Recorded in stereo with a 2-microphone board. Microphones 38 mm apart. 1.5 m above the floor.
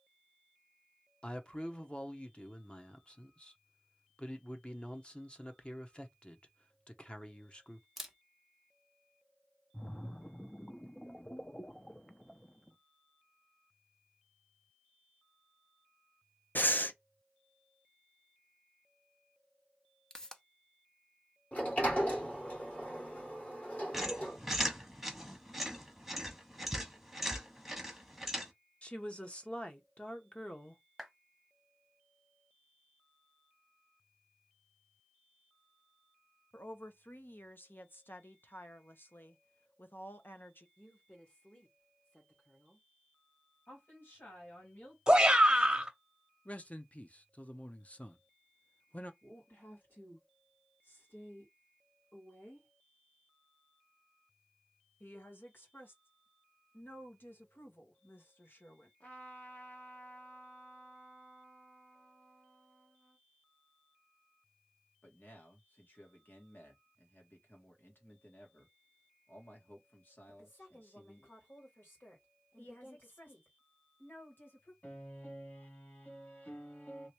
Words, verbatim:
I approve of all you do in my absence, but it would be nonsense and appear affected to carry your scruple. She was a slight, dark girl. For over three years he had studied tirelessly, with all energy. You've been asleep, said the colonel. Often shy on meal. Rest in peace till the morning sun. When I won't have to stay away. He has expressed no disapproval, Mister Sherwin. But now, since you have again met and have become more intimate than ever, all my hope from silence. But the second woman seeming... caught hold of her skirt. And he has expressed no disapproval.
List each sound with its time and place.
1.2 s a man speaking: 30° left (ahead or behind), 0.8 m
8.0 s a camera shutter: 5° right (ahead or behind), 0.7 m
9.7 s a splash: 15° left (ahead or behind), 0.5 m
16.6 s breathing: 60° left (ahead or behind), 0.6 m
20.1 s a pop: 15° left (ahead or behind), 0.6 m
21.5 s a sliding door: 45° left (ahead or behind), 2.0 m
23.9 s a squeak: centre (ahead or behind), 1.1 m
28.8 s a woman speaking: 35° left (ahead or behind), 1.0 m
31.0 s a clap: 5° left (ahead or behind), 1.1 m
36.5 s a woman speaking: 80° left, 0.8 m
40.8 s a woman speaking: 40° left (ahead or behind), 1.5 m
43.7 s a woman speaking: 80° left, 2 m
45.1 s a shout: 25° right (ahead or behind), 0.8 m
46.5 s a man speaking: 45° left (ahead or behind), 0.6 m
49.2 s a woman speaking: 85° left, 2 m
55.0 s a woman speaking: 75° left (ahead or behind), 1.2 m
59.0 s a trumpet: 50° left (ahead or behind), 1.4 m
65.0 s a man speaking: 65° left (ahead or behind), 1.7 m
70.3 s a woman speaking: 80° left, 2.5 m
72.6 s a woman speaking: 90° left, 1.6 m
74.8 s a piano: 55° left (ahead or behind), 2.5 m